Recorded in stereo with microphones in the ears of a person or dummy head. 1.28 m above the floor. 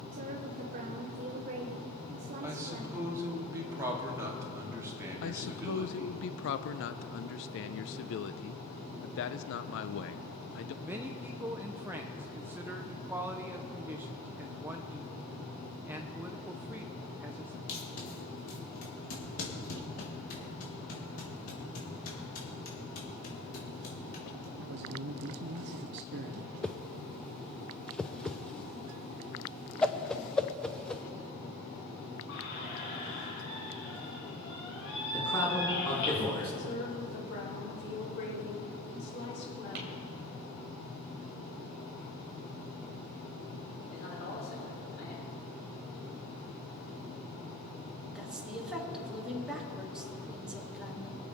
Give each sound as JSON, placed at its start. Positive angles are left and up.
{"t": 0.1, "sound": "a woman speaking", "side_deg": -45, "distance_m": 0.9}
{"t": 2.4, "sound": "a man speaking", "side_deg": -20, "distance_m": 2.5}
{"t": 5.2, "sound": "a man speaking", "side_deg": 65, "distance_m": 0.5}
{"t": 10.8, "sound": "a man speaking", "side_deg": -5, "distance_m": 0.5}
{"t": 17.7, "sound": "tape being pulled", "side_deg": 50, "distance_m": 3.5}
{"t": 24.6, "sound": "a man speaking", "side_deg": -60, "distance_m": 0.6}
{"t": 26.6, "sound": "a whoosh", "side_deg": 10, "distance_m": 0.6}
{"t": 32.3, "sound": "a squeak", "side_deg": 75, "distance_m": 3.5}
{"t": 35.1, "sound": "a man speaking", "side_deg": 25, "distance_m": 4.0}
{"t": 36.6, "sound": "a woman speaking", "side_deg": 65, "distance_m": 3.0}
{"t": 39.8, "sound": "tapping", "side_deg": -55, "distance_m": 1.9}
{"t": 43.9, "sound": "a man speaking", "side_deg": 75, "distance_m": 4.0}
{"t": 48.1, "sound": "a woman speaking", "side_deg": -10, "distance_m": 2.5}